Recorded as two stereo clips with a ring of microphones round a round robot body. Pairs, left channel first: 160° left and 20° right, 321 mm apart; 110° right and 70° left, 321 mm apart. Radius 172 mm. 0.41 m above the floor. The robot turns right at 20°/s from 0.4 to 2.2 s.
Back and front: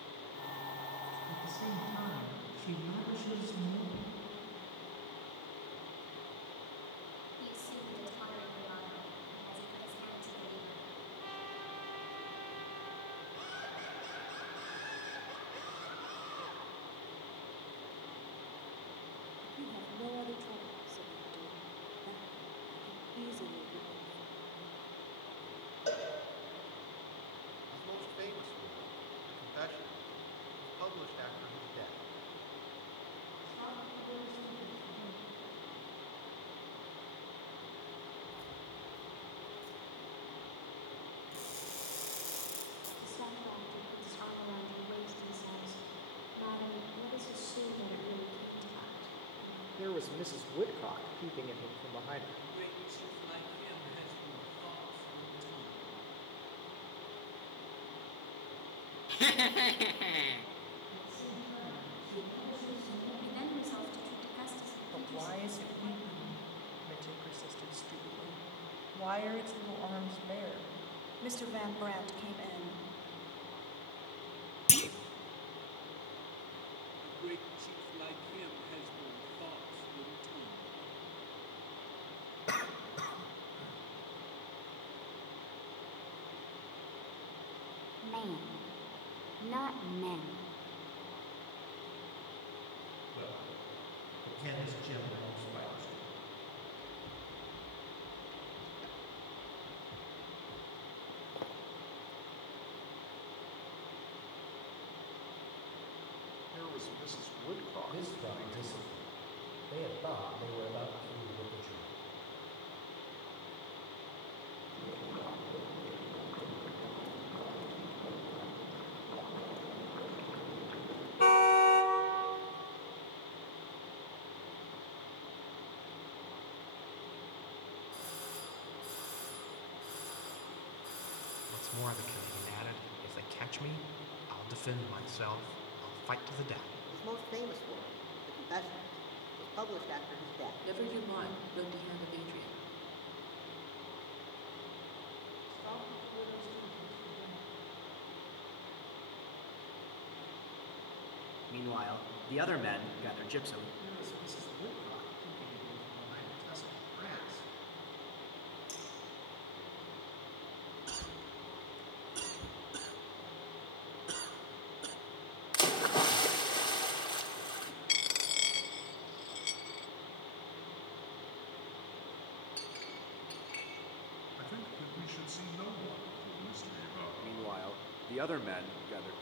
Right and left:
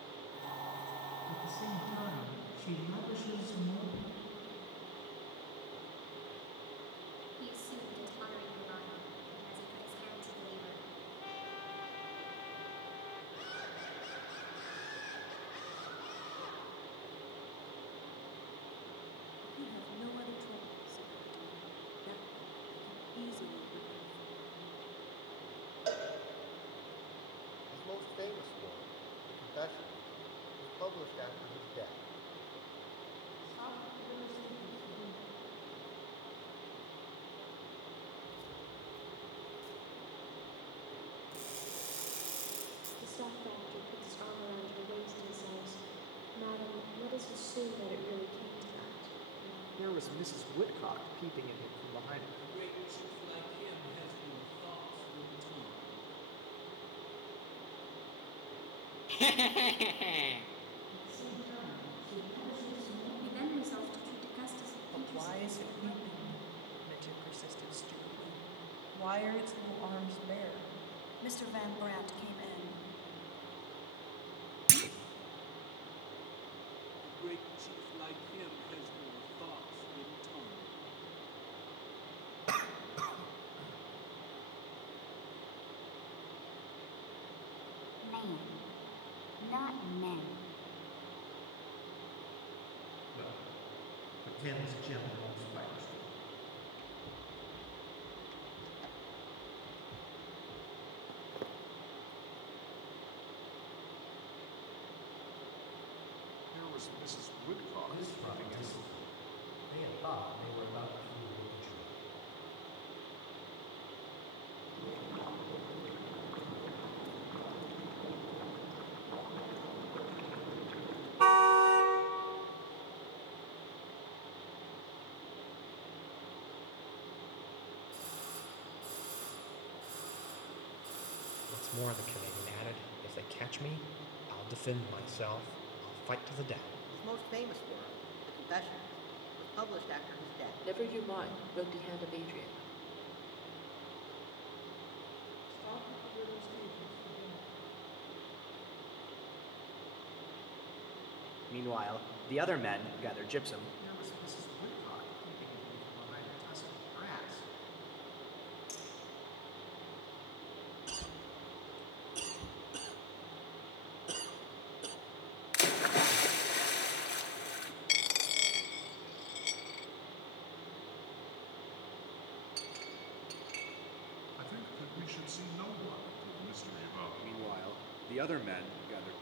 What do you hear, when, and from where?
1.3 s a woman speaking: 175° right, 3.5 m; by 3.8 s 160° right, 3.5 m
3.9 s a thud: 150° right, 1.0 m
7.4 s a woman speaking: 120° left, 5.5 m
11.2 s a trumpet: 115° right, 2.5 m
13.3 s laughter: 120° right, 10 m
19.4 s a woman speaking: 85° right, 1.7 m
25.9 s a cowbell: 85° left, 5 m
27.7 s a man speaking: 40° right, 1.4 m
33.4 s a woman speaking: 155° right, 4 m
38.3 s keys jangling: 155° right, 5.5 m
41.3 s crushing: 135° left, 7.5 m
43.0 s a woman speaking: 130° left, 1.7 m
49.8 s a man speaking: 60° left, 1.3 m
52.4 s a man speaking: 135° left, 7 m
59.1 s laughter: 170° right, 0.9 m
60.9 s a woman speaking: 115° left, 8 m
63.2 s a woman speaking: 125° left, 5 m
64.9 s a woman speaking: 65° left, 2.5 m
71.2 s a woman speaking: 110° right, 2.5 m
74.7 s a clunk: 100° left, 0.6 m
77.0 s a man speaking: straight ahead, 1.3 m
82.5 s a cough: 100° left, 1.8 m
88.0 s a woman speaking: 115° right, 1.4 m
93.1 s a man speaking: 165° right, 7.5 m
96.5 s running footsteps: 105° left, 3.5 m; by 100.7 s 15° right, 0.7 m
101.1 s footsteps: 110° left, 0.8 m; by 105.5 s 150° left, 7.5 m
106.5 s a man speaking: 70° left, 1.8 m
107.9 s a man speaking: 100° right, 2.5 m
114.7 s boiling: 110° left, 5.5 m
121.2 s a car horn: 90° left, 3.5 m
127.9 s a doorbell: 135° left, 7.5 m
131.5 s a man speaking: straight behind, 1.5 m
136.9 s a man speaking: 55° left, 1.7 m
140.6 s a woman speaking: 25° right, 1.5 m
145.5 s a woman speaking: 165° right, 2 m
151.5 s a man speaking: 160° left, 1.6 m
153.8 s a man speaking: 140° right, 5 m
158.7 s a clink: 175° right, 9.5 m
160.9 s a cough: 10° left, 1.0 m
165.5 s a splash: 135° right, 1.6 m
167.9 s a dropped coin: 150° right, 0.6 m
172.6 s a clink: 70° left, 4.5 m
174.4 s a man speaking: 100° left, 4.5 m
177.2 s a man speaking: 55° left, 1.0 m